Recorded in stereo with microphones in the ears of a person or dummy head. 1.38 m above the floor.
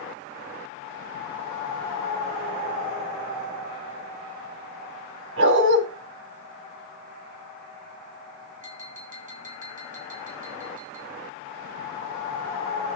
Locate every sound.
5.4 s a dog barking: 65° right (ahead or behind), 4 m
8.6 s tapping: 45° right (ahead or behind), 6 m